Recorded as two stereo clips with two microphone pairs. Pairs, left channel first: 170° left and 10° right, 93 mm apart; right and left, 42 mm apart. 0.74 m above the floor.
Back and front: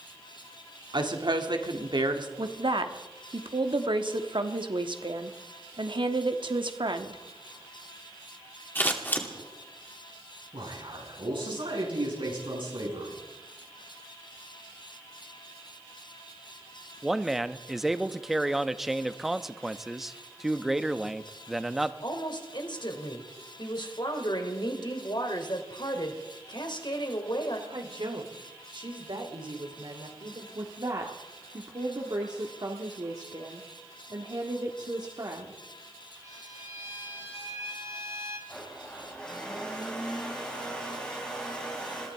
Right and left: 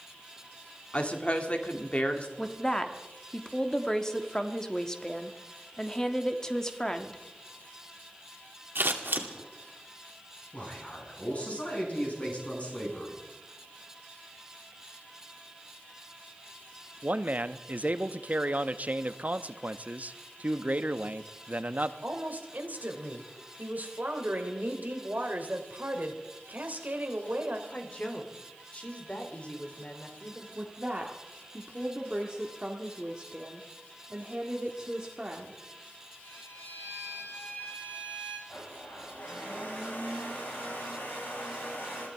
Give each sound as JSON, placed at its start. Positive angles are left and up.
{"t": 0.9, "sound": "a woman speaking", "azimuth_deg": -35, "distance_m": 1.9}
{"t": 2.4, "sound": "a woman speaking", "azimuth_deg": -15, "distance_m": 1.4}
{"t": 8.8, "sound": "scissors", "azimuth_deg": 100, "distance_m": 2.5}
{"t": 10.5, "sound": "a man speaking", "azimuth_deg": -35, "distance_m": 7.0}
{"t": 17.0, "sound": "a man speaking", "azimuth_deg": 75, "distance_m": 0.7}
{"t": 22.0, "sound": "a woman speaking", "azimuth_deg": 135, "distance_m": 3.0}
{"t": 27.7, "sound": "a woman speaking", "azimuth_deg": -35, "distance_m": 3.0}
{"t": 30.6, "sound": "a woman speaking", "azimuth_deg": 25, "distance_m": 1.8}
{"t": 36.2, "sound": "a violin", "azimuth_deg": -65, "distance_m": 3.5}
{"t": 38.5, "sound": "a blender", "azimuth_deg": -115, "distance_m": 6.0}